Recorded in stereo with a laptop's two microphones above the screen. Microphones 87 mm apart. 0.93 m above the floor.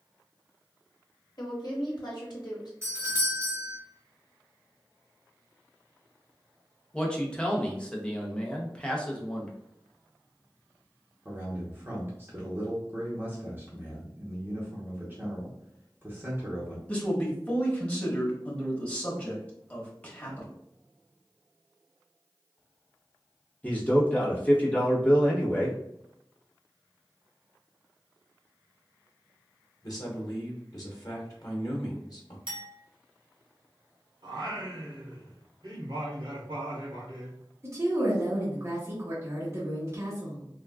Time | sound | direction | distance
1.4 | a woman speaking | 55° left (ahead or behind) | 1.1 m
2.8 | a doorbell | 35° right (ahead or behind) | 1.6 m
6.9 | a man speaking | 10° left (ahead or behind) | 0.5 m
11.2 | a man speaking | 25° right (ahead or behind) | 0.8 m
16.9 | a man speaking | 15° left (ahead or behind) | 0.8 m
23.6 | a man speaking | 15° left (ahead or behind) | 0.8 m
29.8 | a man speaking | 50° left (ahead or behind) | 0.8 m
32.5 | a clink | 75° right (ahead or behind) | 1.1 m
34.2 | singing | 70° right (ahead or behind) | 1.1 m
37.6 | a woman speaking | 35° right (ahead or behind) | 0.9 m